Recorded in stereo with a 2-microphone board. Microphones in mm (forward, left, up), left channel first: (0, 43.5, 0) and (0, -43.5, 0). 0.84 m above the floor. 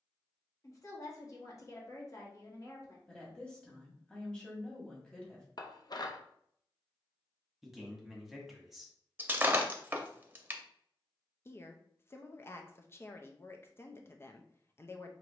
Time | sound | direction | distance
0.6 | a woman speaking | 40° left (ahead or behind) | 1.6 m
3.1 | a woman speaking | 10° left (ahead or behind) | 1.5 m
5.6 | dishes clattering | 50° left (ahead or behind) | 0.5 m
7.6 | a man speaking | 5° right (ahead or behind) | 1.3 m
9.2 | breaking glass | 25° right (ahead or behind) | 0.6 m
11.4 | a woman speaking | 30° left (ahead or behind) | 0.6 m